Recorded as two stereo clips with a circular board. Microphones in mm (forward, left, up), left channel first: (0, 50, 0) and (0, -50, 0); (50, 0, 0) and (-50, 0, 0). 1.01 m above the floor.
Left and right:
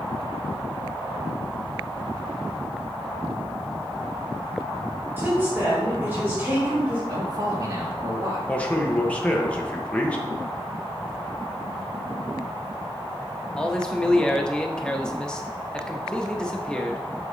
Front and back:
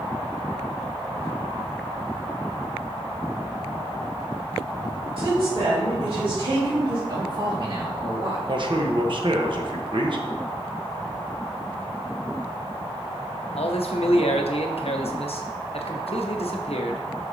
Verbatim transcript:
Since then, it has taken this... Don't follow me now, or what? I'll show you upstairs, if you please. All this familiarity and carelessness had completely disappeared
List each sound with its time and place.
5.2 s a woman speaking: 160° right, 3 m
7.1 s a man speaking: 140° right, 2.0 m
8.5 s a man speaking: 165° left, 1.0 m
13.6 s a man speaking: 10° left, 0.8 m